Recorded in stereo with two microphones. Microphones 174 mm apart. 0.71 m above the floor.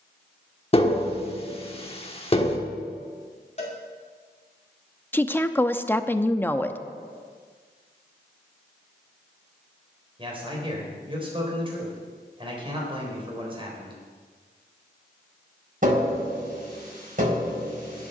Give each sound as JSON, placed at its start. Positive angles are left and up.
{"t": 0.7, "sound": "tapping", "side_deg": 35, "distance_m": 1.2}
{"t": 3.6, "sound": "a cowbell", "side_deg": 40, "distance_m": 2.0}
{"t": 5.1, "sound": "a woman speaking", "side_deg": 10, "distance_m": 0.6}
{"t": 10.2, "sound": "a man speaking", "side_deg": -30, "distance_m": 4.0}
{"t": 15.8, "sound": "tapping", "side_deg": -50, "distance_m": 4.5}